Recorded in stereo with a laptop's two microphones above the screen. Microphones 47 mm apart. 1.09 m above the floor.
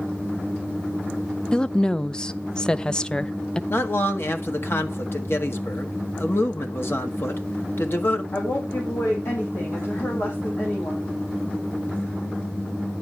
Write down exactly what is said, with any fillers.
Philip knows, said Hester. Not long after the conflict at Gettysburg, a movement was on foot to devote... I won't give away anything, and to her less than anyone.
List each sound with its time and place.
1.5 s a woman speaking: 20° left (ahead or behind), 0.7 m
3.7 s a man speaking: 60° left (ahead or behind), 1.6 m
8.3 s a woman speaking: 70° left (ahead or behind), 2 m